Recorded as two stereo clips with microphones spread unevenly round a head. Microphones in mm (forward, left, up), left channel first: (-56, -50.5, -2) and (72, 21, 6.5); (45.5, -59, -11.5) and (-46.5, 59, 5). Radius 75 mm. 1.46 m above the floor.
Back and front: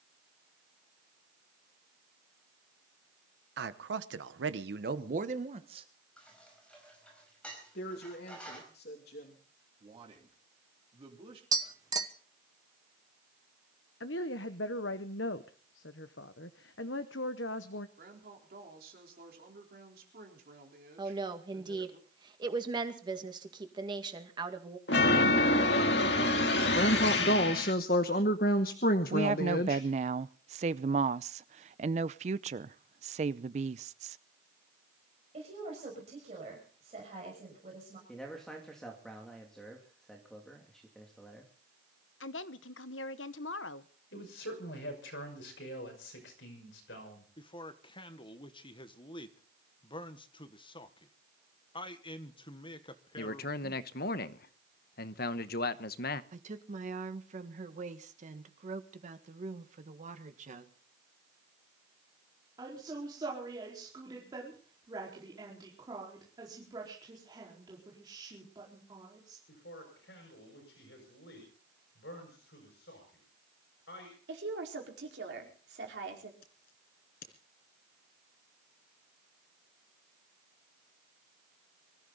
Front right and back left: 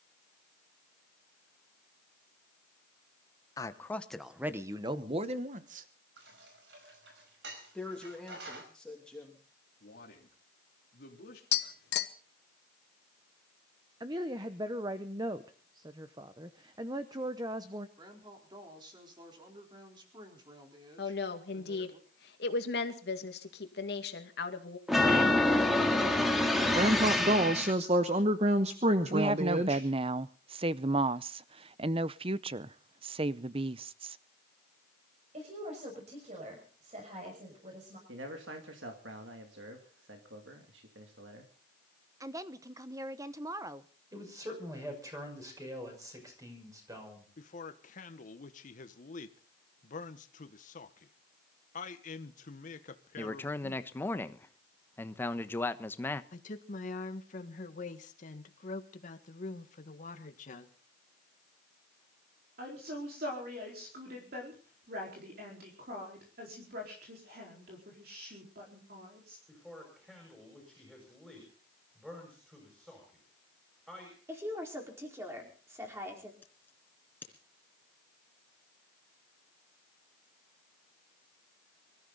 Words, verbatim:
I've crossed it already, you know, more than once. "There is your answer," said Jim. "Wadding. The bush..." "Amelia had better write a note," said her father, "and let George Osborne..." "Grandpop Dawes says there's underground springs round the edge." Oh no, indeed. It was men's business to keep the nation out of war. "Grandpop Dawes says there's underground springs round the edge." "We have no bed now, save the moss, and no future, save the beasts." "If you are so particular," said Hyacinth with a smile. "She never signs herself Brown, I observe," said Clover, as she finished the letter. "And then we can come here again tomorrow." It would certainly have turned the scale at sixteen stone. "Before a candle which he has lit burns to the socket, I am to make a pair." They returned the next morning and found a Joatma's mat. I took my arm from her waist and groped about the room for the water jug. "I'm so sorry I scooted them," Raggedy Andy cried as he brushed his hand over his shoe-button eyes. "Before a candle which he has lit burns to the socket, I..." "If you are so particular," said Hyacinth.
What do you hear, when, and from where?
3.6 s a man speaking: 15° left, 1.2 m; by 5.9 s 90° left, 1.5 m
6.2 s dishes clattering: 125° left, 5 m
7.8 s a woman speaking: 140° right, 2.5 m
9.8 s a man speaking: 25° right, 3.5 m
11.5 s tapping: 35° right, 1.3 m
14.0 s a woman speaking: 165° right, 0.8 m
18.0 s a woman speaking: 65° left, 4 m
21.0 s a woman speaking: 30° right, 2 m
24.9 s a chime: 145° right, 2.0 m
26.8 s a woman speaking: 175° left, 1.0 m
29.1 s a woman speaking: 75° left, 0.6 m
35.3 s a woman speaking: 80° left, 6 m
38.1 s a man speaking: 125° left, 2.5 m
42.2 s a woman speaking: 165° right, 0.9 m
44.1 s a man speaking: 165° right, 6 m
47.4 s a man speaking: 95° right, 1.2 m
53.2 s a man speaking: 130° right, 1.0 m
56.3 s a woman speaking: 10° right, 1.7 m
62.6 s a woman speaking: 95° left, 4.5 m
69.5 s a man speaking: 145° right, 6.5 m
74.3 s a woman speaking: 55° left, 4.5 m
76.4 s scissors: 130° right, 3 m